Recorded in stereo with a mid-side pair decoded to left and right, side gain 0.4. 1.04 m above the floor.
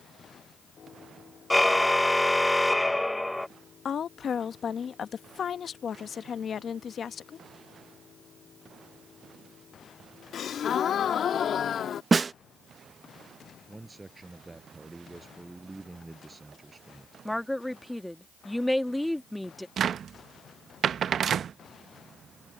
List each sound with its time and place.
1.5 s a car horn: 10° left
3.9 s a woman speaking: 55° left
10.3 s a gasp: 60° left
12.1 s a snare drum: 40° right
13.7 s a man speaking: 20° right
17.2 s a woman speaking: 5° left
19.8 s a cupboard door: 60° right